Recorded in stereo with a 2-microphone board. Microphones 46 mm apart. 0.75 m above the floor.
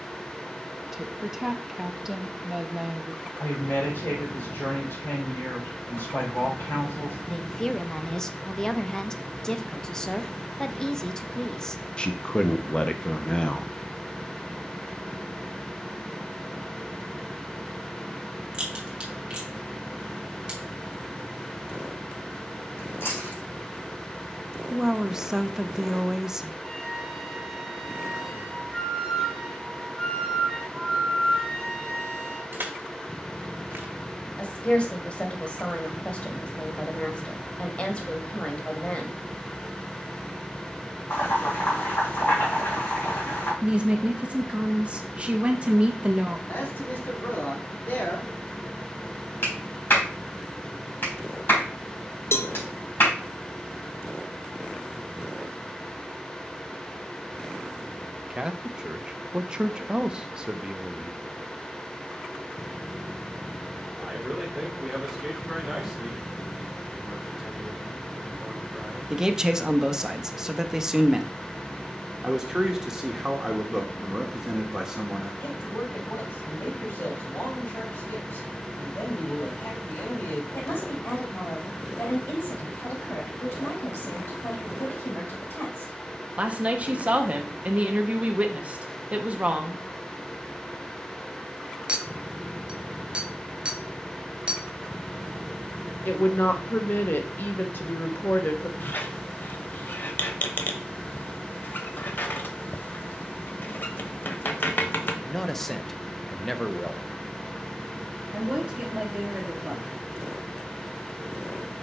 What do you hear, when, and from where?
0.9 s a woman speaking: 10° right (ahead or behind), 0.7 m
3.4 s a woman speaking: 70° left (ahead or behind), 4 m
7.3 s a woman speaking: 15° left (ahead or behind), 0.6 m
12.0 s a man speaking: 25° left (ahead or behind), 0.6 m
18.5 s a crack: 20° right (ahead or behind), 2.5 m
22.8 s chewing: 65° left (ahead or behind), 4.5 m
24.7 s a woman speaking: 10° right (ahead or behind), 0.5 m
26.6 s a flute: 5° left (ahead or behind), 2.5 m
32.5 s crushing: 55° right (ahead or behind), 1.4 m
34.4 s a woman speaking: 30° left (ahead or behind), 1.5 m
41.1 s boiling: 55° left (ahead or behind), 3.5 m
43.6 s a woman speaking: 25° right (ahead or behind), 0.9 m
46.5 s a man speaking: 50° left (ahead or behind), 2.0 m
49.4 s a clap: 55° left (ahead or behind), 4 m
52.3 s a cowbell: 70° left (ahead or behind), 0.5 m
58.3 s a man speaking: 20° right (ahead or behind), 0.6 m
64.0 s a man speaking: centre (ahead or behind), 2.5 m
69.1 s a man speaking: 15° right (ahead or behind), 0.7 m
72.2 s a man speaking: 15° right (ahead or behind), 1.1 m
75.4 s a woman speaking: 60° left (ahead or behind), 4.5 m
80.5 s a woman speaking: 65° left (ahead or behind), 4.5 m
86.4 s a woman speaking: 30° right (ahead or behind), 1.0 m
91.9 s a clink: 25° right (ahead or behind), 0.7 m
96.0 s a woman speaking: 50° left (ahead or behind), 0.9 m
98.8 s a squeak: 50° left (ahead or behind), 0.8 m
105.2 s a man speaking: 10° left (ahead or behind), 0.5 m
108.3 s a woman speaking: 30° right (ahead or behind), 2.0 m